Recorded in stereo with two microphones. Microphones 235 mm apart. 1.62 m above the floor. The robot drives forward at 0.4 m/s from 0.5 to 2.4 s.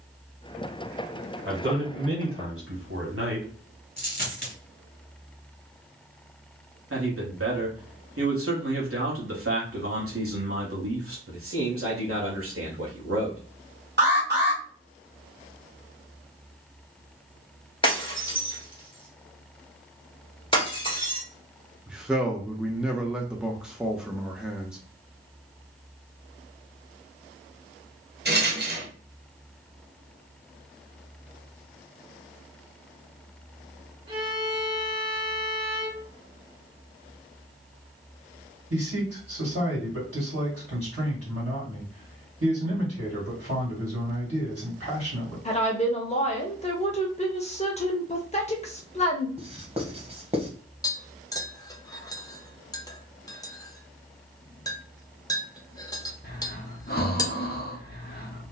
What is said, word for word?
I've done it many times before at night. Had he been better, he would certainly have doubted the fact of Auntie's and my beliefs. But it seems I do not understand what he wrote. We fell, but we never let the box fall from our hands. He seeks society but dislikes constraint and monotony. He is an imitator but fond of his own ideas and passionately. Had I been a lion, there would have been a certain pathetic splendor.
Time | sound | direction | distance
1.4 | a man speaking | 50° right (ahead or behind) | 1.5 m
4.0 | a dropped coin | 35° left (ahead or behind) | 1.7 m
6.9 | a man speaking | 65° right (ahead or behind) | 1.1 m
11.3 | a man speaking | 65° right (ahead or behind) | 0.9 m
14.0 | an alarm | 45° right (ahead or behind) | 1.1 m
17.8 | breaking glass | 20° left (ahead or behind) | 1.4 m
21.9 | a man speaking | 5° right (ahead or behind) | 0.6 m
28.2 | a rattle | 45° right (ahead or behind) | 0.8 m
34.1 | a violin | 20° right (ahead or behind) | 1.1 m
38.7 | a man speaking | 60° right (ahead or behind) | 1.5 m
45.5 | a woman speaking | 25° left (ahead or behind) | 0.6 m
49.4 | writing | 25° right (ahead or behind) | 0.8 m
50.8 | tapping | 15° left (ahead or behind) | 0.6 m
56.2 | breathing | 40° left (ahead or behind) | 0.8 m